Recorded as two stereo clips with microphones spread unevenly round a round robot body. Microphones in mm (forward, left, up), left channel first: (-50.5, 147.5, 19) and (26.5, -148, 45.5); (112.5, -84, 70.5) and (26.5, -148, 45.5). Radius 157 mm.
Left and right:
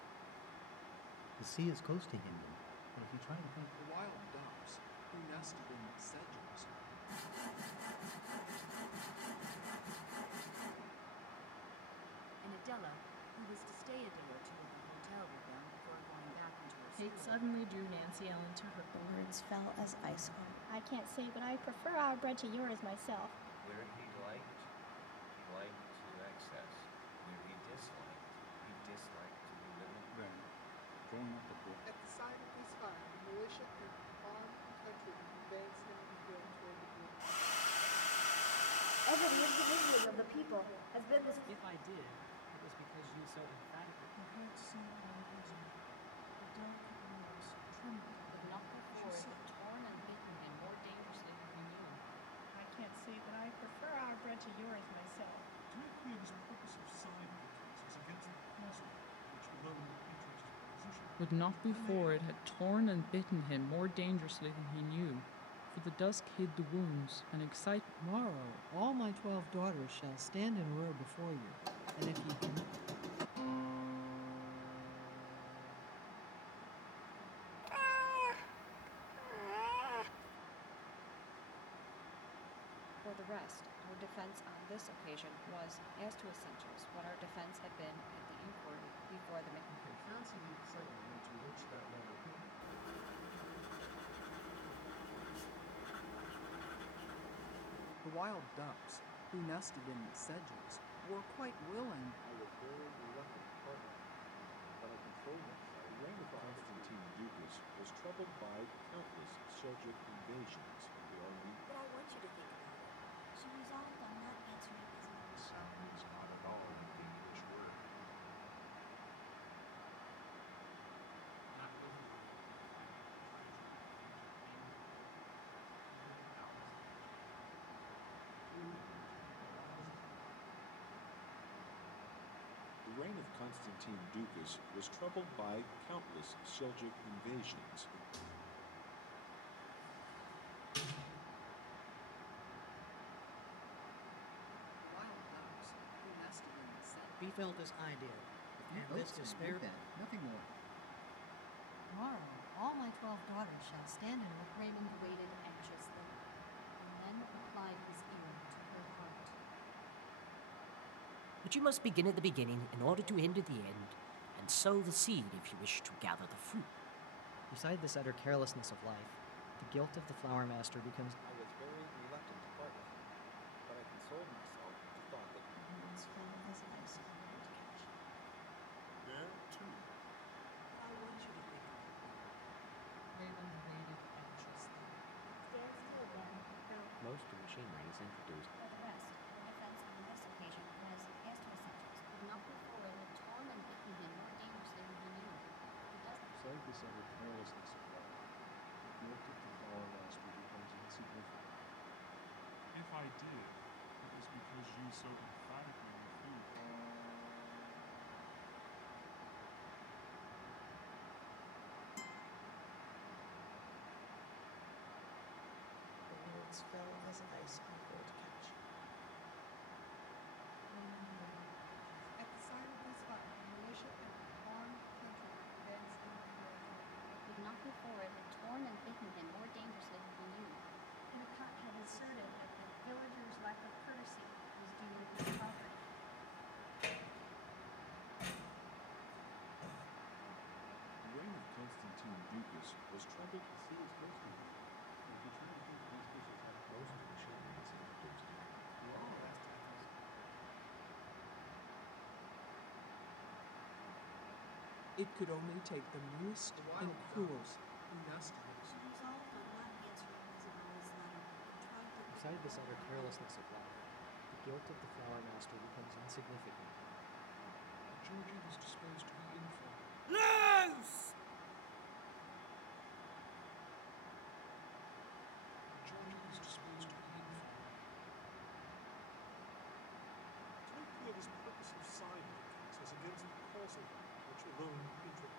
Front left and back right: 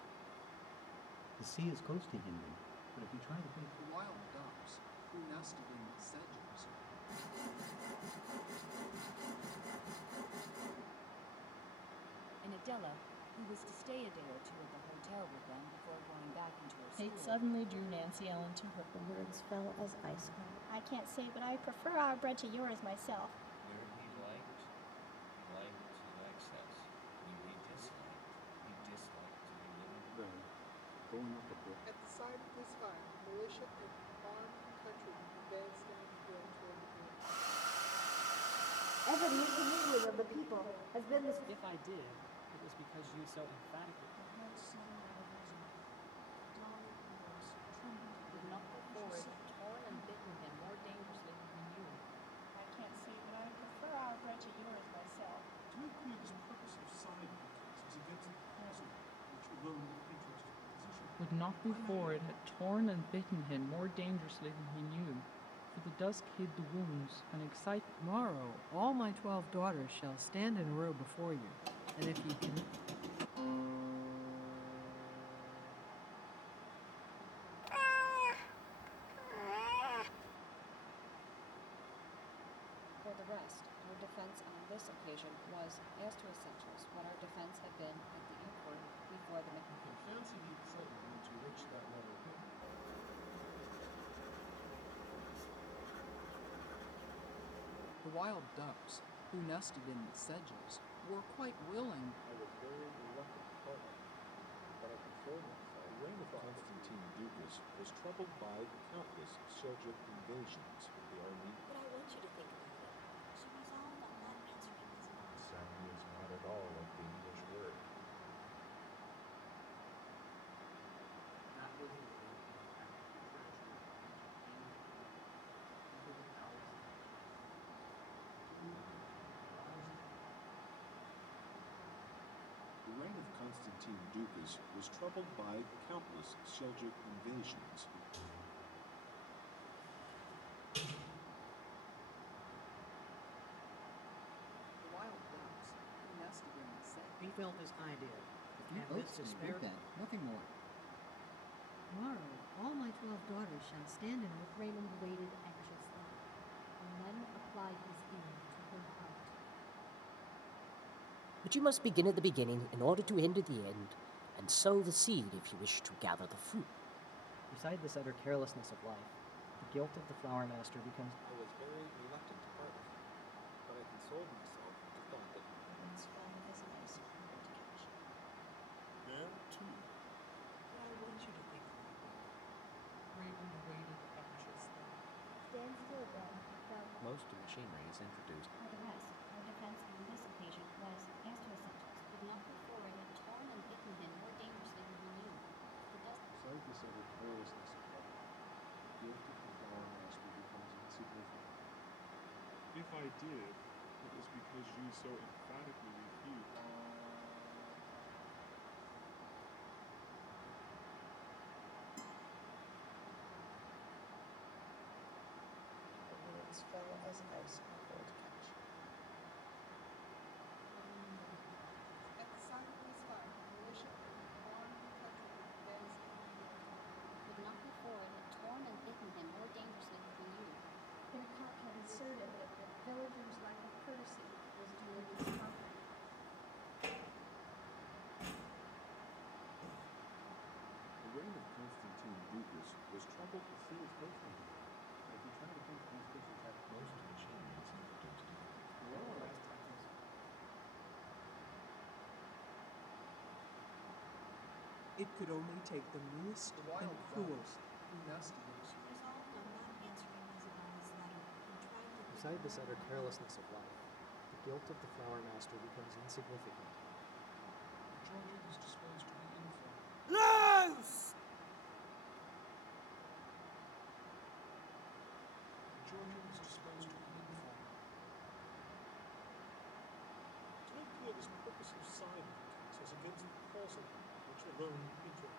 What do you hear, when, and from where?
1.4 s a man speaking: 35° left, 0.7 m; by 3.7 s 100° left, 2.0 m
3.8 s a woman speaking: 170° left, 3 m
7.1 s sawing: 150° left, 4 m
12.4 s a woman speaking: 130° right, 1.4 m
17.0 s a woman speaking: 135° right, 1.6 m
18.9 s a woman speaking: 110° left, 1.3 m
20.7 s a woman speaking: 155° right, 0.8 m
23.6 s a man speaking: 160° right, 5 m
30.1 s a man speaking: 165° left, 1.6 m
31.9 s a woman speaking: straight behind, 3 m
37.2 s a hair dryer: 175° left, 1.0 m
39.1 s a woman speaking: 150° left, 3.5 m
41.5 s a man speaking: 130° right, 0.8 m
44.2 s a woman speaking: 165° left, 6 m
48.3 s a woman speaking: 120° left, 2.5 m
52.5 s a woman speaking: 170° left, 5.5 m
55.7 s a man speaking: 160° left, 6.5 m
61.2 s a woman speaking: 135° left, 0.5 m
68.0 s a woman speaking: 130° right, 0.7 m
71.6 s a squeak: 150° right, 0.6 m
73.4 s a guitar: 165° left, 9.5 m
77.6 s a cat meowing: 5° right, 0.6 m
83.0 s a woman speaking: 165° right, 1.5 m
89.7 s a man speaking: 155° right, 6.5 m
92.6 s writing: 155° left, 1.5 m
98.0 s a woman speaking: 40° left, 0.6 m
102.2 s a man speaking: 175° right, 2.5 m
105.9 s a man speaking: 140° right, 1.3 m
111.7 s a woman speaking: 175° right, 3 m
113.3 s a woman speaking: straight behind, 5 m
115.3 s a man speaking: 135° left, 3 m
121.5 s a man speaking: 140° left, 9 m
128.5 s a man speaking: 175° left, 8.5 m
132.9 s a man speaking: 175° left, 1.8 m
138.1 s a rattle: straight behind, 8 m
144.8 s a woman speaking: 145° left, 3 m
147.2 s a man speaking: 150° left, 1.0 m
148.6 s a man speaking: 125° right, 1.4 m
151.9 s a woman speaking: 90° left, 1.5 m
154.6 s a woman speaking: 110° left, 1.5 m
161.4 s a man speaking: 105° right, 0.7 m
167.5 s a man speaking: 130° left, 0.7 m
171.2 s a man speaking: 150° right, 1.5 m
175.6 s a woman speaking: 170° left, 8.5 m
179.1 s a man speaking: 150° right, 2.5 m
180.7 s a woman speaking: 175° right, 10 m
183.1 s a woman speaking: 125° left, 4.5 m
185.4 s a woman speaking: 150° left, 2.5 m
187.0 s a man speaking: 35° left, 0.9 m
188.6 s a woman speaking: 110° left, 8.5 m
192.1 s a woman speaking: 150° right, 3.5 m
196.3 s a man speaking: straight behind, 1.7 m
202.7 s a man speaking: 70° left, 1.0 m
206.6 s a guitar: 165° left, 4 m
212.0 s a guitar: 155° left, 7 m
216.1 s a woman speaking: 160° left, 4 m
220.7 s a woman speaking: 170° left, 6.5 m
222.2 s a woman speaking: 175° left, 6.5 m
227.3 s a woman speaking: 165° right, 1.8 m
231.1 s a woman speaking: 155° left, 7.5 m
235.2 s a drawer: 160° left, 0.9 m
241.0 s a man speaking: 155° left, 1.4 m
243.5 s a man speaking: 135° left, 2 m
246.7 s a man speaking: 175° right, 10 m
248.6 s a man speaking: 145° left, 7 m
255.0 s a woman speaking: 175° left, 1.1 m
256.6 s a woman speaking: 155° left, 3.5 m
258.6 s a woman speaking: 175° right, 9.5 m
262.1 s a man speaking: 135° right, 1.1 m
267.9 s a woman speaking: 160° left, 3.5 m
270.1 s a shout: 125° right, 1.0 m
275.7 s a woman speaking: 140° left, 6 m
280.7 s a man speaking: 175° right, 3 m